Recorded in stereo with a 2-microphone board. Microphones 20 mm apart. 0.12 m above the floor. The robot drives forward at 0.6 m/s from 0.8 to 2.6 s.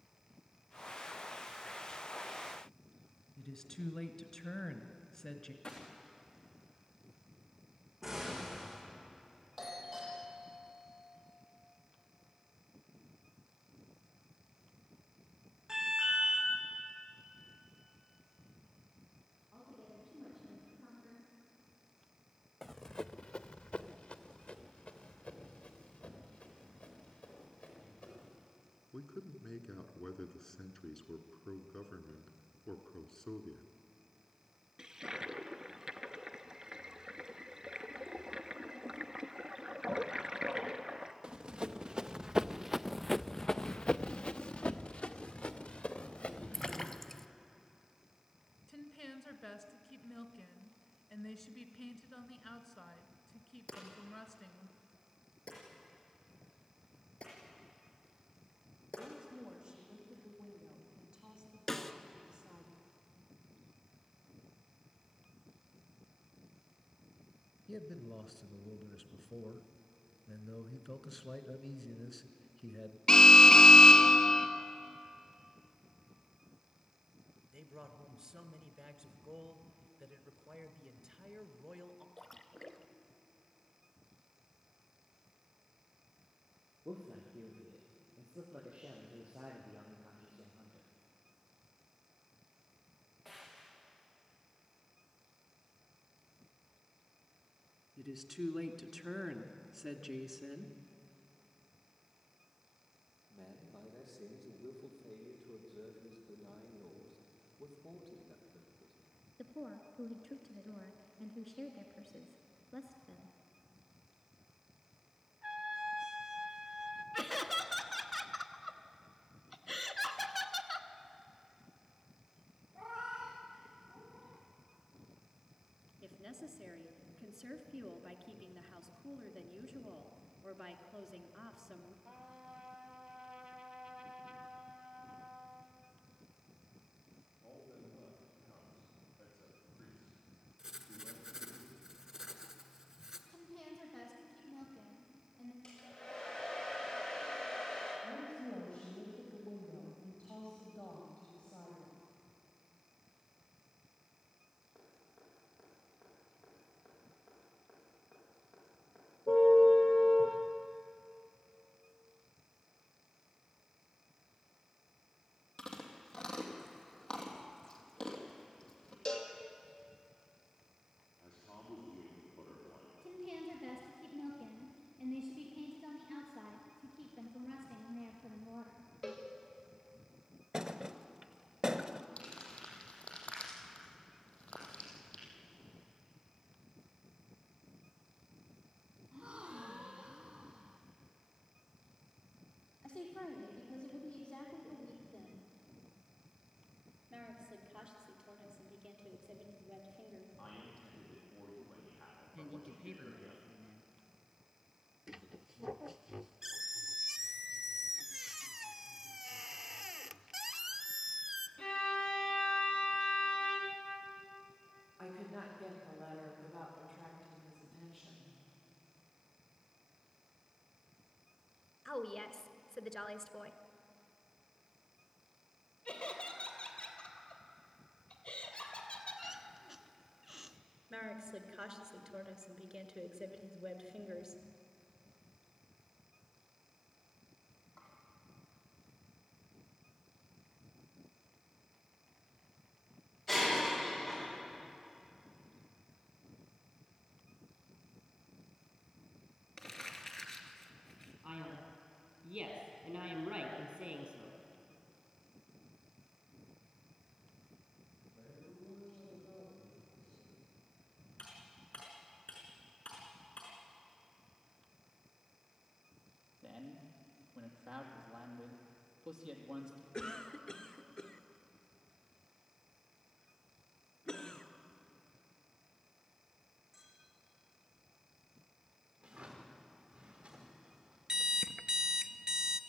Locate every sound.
3.4 s a woman speaking: 25° left (ahead or behind), 1.2 m
5.6 s a gunshot: 50° left (ahead or behind), 4 m
8.0 s an explosion: 15° right (ahead or behind), 6.5 m
9.6 s a doorbell: 20° right (ahead or behind), 6 m
15.7 s an alarm: 30° right (ahead or behind), 8 m
19.5 s a woman speaking: 15° right (ahead or behind), 9.5 m
22.6 s running footsteps: 5° left (ahead or behind), 0.6 m; by 28.3 s 75° left (ahead or behind), 7 m
28.9 s a man speaking: 25° left (ahead or behind), 1.1 m
34.8 s a toilet flushing: 40° right (ahead or behind), 0.9 m
41.2 s running footsteps: 55° right (ahead or behind), 1.5 m; by 47.0 s 85° left, 2.5 m
46.5 s a splash: 25° left (ahead or behind), 0.7 m
48.7 s a woman speaking: 15° left (ahead or behind), 1.1 m
53.7 s hammering: 75° left (ahead or behind), 5 m
59.0 s a woman speaking: 50° right (ahead or behind), 5 m
61.7 s a snare drum: 20° left (ahead or behind), 1.2 m
67.7 s a man speaking: 5° left (ahead or behind), 1.1 m
73.1 s an alarm: 40° left (ahead or behind), 1.2 m
77.5 s a man speaking: 35° right (ahead or behind), 1.5 m
82.2 s a splash: 25° left (ahead or behind), 1.0 m
86.8 s a man speaking: 70° right (ahead or behind), 5 m
93.2 s a gunshot: centre (ahead or behind), 4 m
98.0 s a woman speaking: 15° right (ahead or behind), 1.4 m
103.3 s a man speaking: 5° right (ahead or behind), 4 m
109.4 s a woman speaking: 5° left (ahead or behind), 1.5 m
115.4 s a trumpet: 40° right (ahead or behind), 1.1 m
117.1 s laughter: centre (ahead or behind), 1.1 m
122.8 s a cat meowing: 40° right (ahead or behind), 4 m
126.0 s a woman speaking: 25° right (ahead or behind), 1.7 m
132.1 s a trumpet: 60° right (ahead or behind), 1.6 m
137.4 s a man speaking: 45° left (ahead or behind), 9 m
140.6 s writing: 30° right (ahead or behind), 1.8 m
143.3 s a woman speaking: 15° left (ahead or behind), 5 m
145.6 s a hair dryer: 40° left (ahead or behind), 10 m
148.0 s a woman speaking: 75° left (ahead or behind), 5 m
154.8 s dripping: 30° left (ahead or behind), 9 m
159.3 s a car horn: 80° left, 4.5 m
165.6 s chewing: 40° left (ahead or behind), 3 m
169.1 s a cowbell: 45° left (ahead or behind), 2.5 m
171.2 s a man speaking: 50° left (ahead or behind), 4 m
173.0 s a woman speaking: 15° right (ahead or behind), 2.5 m
179.0 s a cowbell: 15° left (ahead or behind), 3.5 m
180.5 s a thud: 35° right (ahead or behind), 1.0 m
182.2 s crumpling: 75° left (ahead or behind), 4 m
189.1 s a gasp: 70° right (ahead or behind), 2 m
192.8 s a woman speaking: 60° left (ahead or behind), 4 m
197.1 s a woman speaking: 55° right (ahead or behind), 3.5 m
200.4 s a man speaking: 45° left (ahead or behind), 5 m
202.3 s a man speaking: 35° right (ahead or behind), 2 m
205.1 s a squeak: 25° right (ahead or behind), 0.5 m
211.6 s a violin: 50° left (ahead or behind), 4.5 m
215.0 s a woman speaking: 5° right (ahead or behind), 9.5 m
221.8 s a woman speaking: 25° left (ahead or behind), 1.1 m
225.8 s laughter: 65° left (ahead or behind), 2.5 m
229.2 s a squeak: 20° right (ahead or behind), 0.9 m
230.9 s a woman speaking: 35° right (ahead or behind), 1.9 m
237.8 s a snare drum: 55° left (ahead or behind), 6 m
243.3 s breaking glass: 10° left (ahead or behind), 9.5 m
249.6 s crumpling: 20° left (ahead or behind), 2 m
251.2 s a man speaking: 60° right (ahead or behind), 3.5 m
258.1 s a man speaking: 70° left (ahead or behind), 7 m
261.2 s cutlery clinking: 85° left, 5.5 m
266.4 s a man speaking: 45° right (ahead or behind), 3.5 m
269.9 s a cough: 45° left (ahead or behind), 1.7 m
276.7 s a clink: 5° right (ahead or behind), 5 m
279.0 s a drawer: 70° right (ahead or behind), 6.5 m
281.1 s an alarm clock: 40° right (ahead or behind), 0.7 m